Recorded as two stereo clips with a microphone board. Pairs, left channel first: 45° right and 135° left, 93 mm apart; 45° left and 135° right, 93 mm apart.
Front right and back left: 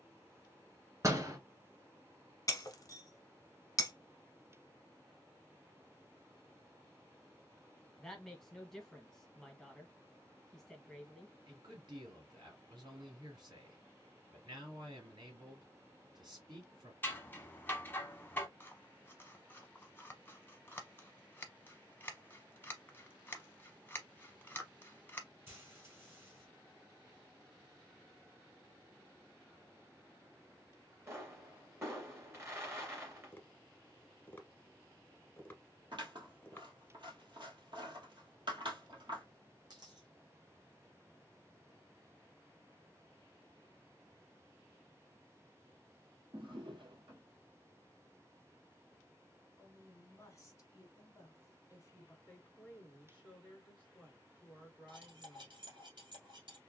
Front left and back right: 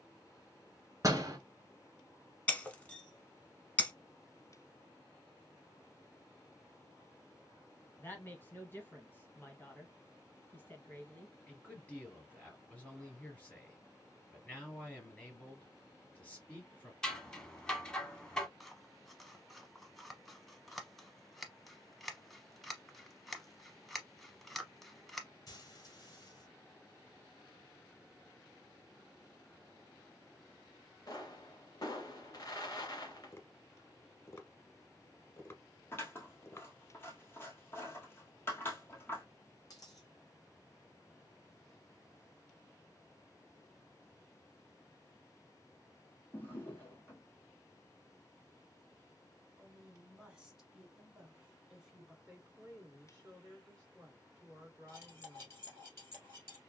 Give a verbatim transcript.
That makes no difference, my daughter, he said gravely. A good deal of that was only hearsay, but now I am enabled to speak from... They plainly show their dislike to our dry hills.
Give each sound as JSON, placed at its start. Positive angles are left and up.
{"t": 1.0, "sound": "a door slam", "azimuth_deg": -175, "distance_m": 1.3}
{"t": 2.5, "sound": "breaking glass", "azimuth_deg": -25, "distance_m": 0.9}
{"t": 8.0, "sound": "a woman speaking", "azimuth_deg": 35, "distance_m": 1.4}
{"t": 11.5, "sound": "a man speaking", "azimuth_deg": 115, "distance_m": 3.0}
{"t": 17.0, "sound": "scissors", "azimuth_deg": -20, "distance_m": 0.7}
{"t": 18.6, "sound": "scissors", "azimuth_deg": -40, "distance_m": 0.7}
{"t": 25.5, "sound": "frying", "azimuth_deg": 75, "distance_m": 1.7}
{"t": 31.1, "sound": "a pop", "azimuth_deg": 80, "distance_m": 1.7}
{"t": 33.3, "sound": "tapping", "azimuth_deg": 5, "distance_m": 0.8}
{"t": 35.9, "sound": "scissors", "azimuth_deg": 105, "distance_m": 1.8}
{"t": 39.7, "sound": "a dropped coin", "azimuth_deg": 95, "distance_m": 1.1}
{"t": 46.3, "sound": "a drawer", "azimuth_deg": 110, "distance_m": 1.5}
{"t": 49.6, "sound": "a woman speaking", "azimuth_deg": -55, "distance_m": 1.3}
{"t": 52.3, "sound": "a woman speaking", "azimuth_deg": -160, "distance_m": 1.9}
{"t": 54.9, "sound": "cutlery clinking", "azimuth_deg": 105, "distance_m": 2.5}